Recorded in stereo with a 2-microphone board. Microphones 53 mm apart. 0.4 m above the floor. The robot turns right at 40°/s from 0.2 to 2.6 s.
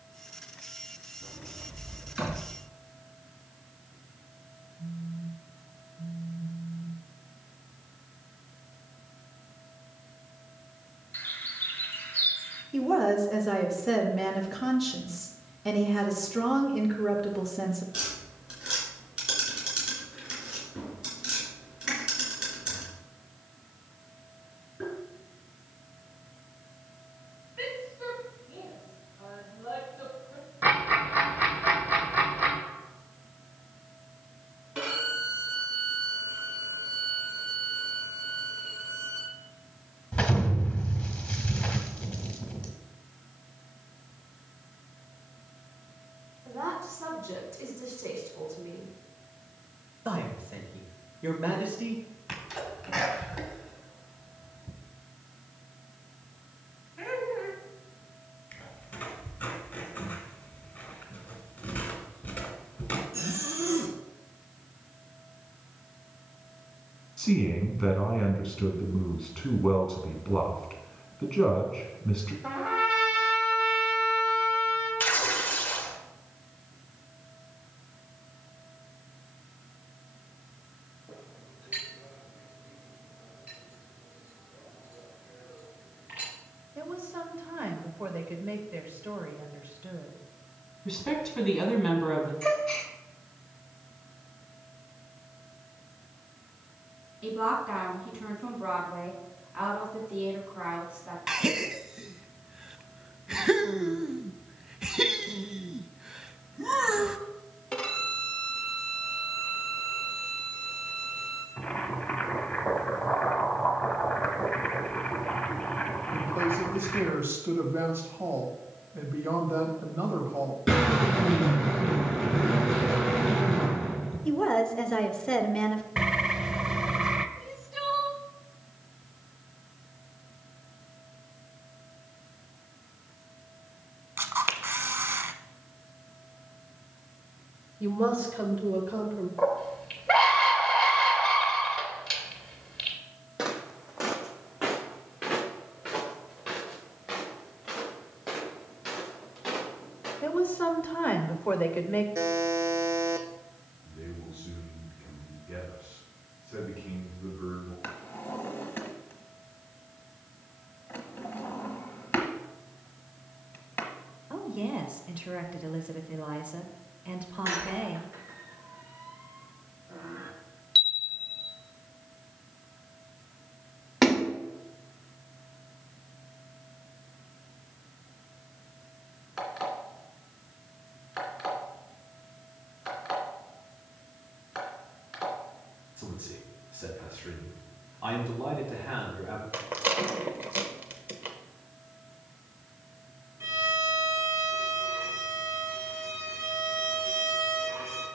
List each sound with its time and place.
1.2 s a sliding door: 20° left (ahead or behind), 4 m; by 2.5 s 30° right (ahead or behind), 4 m
4.8 s a phone buzzing: 35° right (ahead or behind), 3 m
11.1 s a bird: 40° left (ahead or behind), 1.1 m
12.7 s a woman speaking: centre (ahead or behind), 1.2 m
17.9 s tapping: 15° right (ahead or behind), 3.5 m
24.8 s tapping: 5° left (ahead or behind), 5 m
27.6 s a woman speaking: 40° right (ahead or behind), 5 m
30.6 s ticking: 40° right (ahead or behind), 4.5 m
34.8 s a violin: 20° right (ahead or behind), 4.5 m
40.1 s an explosion: 25° left (ahead or behind), 1.5 m
46.5 s a woman speaking: 65° right (ahead or behind), 3 m
50.0 s a man speaking: 35° right (ahead or behind), 1.9 m
52.3 s a sneeze: 5° right (ahead or behind), 3 m
57.0 s laughter: 10° left (ahead or behind), 3 m
58.5 s a squeak: 30° left (ahead or behind), 1.4 m
63.1 s a zipper: 65° right (ahead or behind), 2 m
67.2 s a man speaking: 5° left (ahead or behind), 3 m
72.4 s a trumpet: 20° right (ahead or behind), 1.9 m
75.0 s tearing paper: 35° left (ahead or behind), 0.8 m
81.1 s a clink: 25° right (ahead or behind), 5 m
86.8 s a woman speaking: 45° right (ahead or behind), 1.5 m
90.8 s a woman speaking: 5° left (ahead or behind), 3.5 m
92.4 s a gasp: 10° left (ahead or behind), 1.5 m
97.2 s a woman speaking: 20° right (ahead or behind), 3.5 m
101.3 s a gasp: 10° right (ahead or behind), 0.5 m
107.7 s a violin: 20° left (ahead or behind), 1.2 m
111.6 s boiling: 20° left (ahead or behind), 1.3 m
116.1 s a woman speaking: 50° right (ahead or behind), 1.9 m
120.7 s a drill: centre (ahead or behind), 4.5 m
124.2 s a woman speaking: 15° left (ahead or behind), 1.0 m
126.0 s a bird: 15° right (ahead or behind), 0.5 m
127.4 s crying: centre (ahead or behind), 0.9 m
134.2 s a camera shutter: 50° right (ahead or behind), 0.5 m
137.8 s a woman speaking: 35° right (ahead or behind), 1.7 m
139.4 s a scream: 10° left (ahead or behind), 1.8 m
143.4 s footsteps: 15° right (ahead or behind), 1.1 m; by 150.1 s 5° right (ahead or behind), 6 m
150.2 s a woman speaking: 35° left (ahead or behind), 1.0 m
152.2 s a buzzer: 75° right (ahead or behind), 0.8 m
153.8 s a man speaking: 25° right (ahead or behind), 4.5 m
157.8 s a drawer: 45° left (ahead or behind), 1.1 m
164.3 s a woman speaking: 30° right (ahead or behind), 1.3 m
167.4 s a squeak: 60° right (ahead or behind), 2 m
170.8 s a chime: 10° left (ahead or behind), 0.9 m
174.0 s a splash: centre (ahead or behind), 0.9 m
179.4 s an alarm clock: 10° right (ahead or behind), 2.5 m
186.0 s a man speaking: 30° right (ahead or behind), 3 m
189.5 s a rattle: 40° right (ahead or behind), 0.8 m
193.4 s a violin: 65° right (ahead or behind), 3 m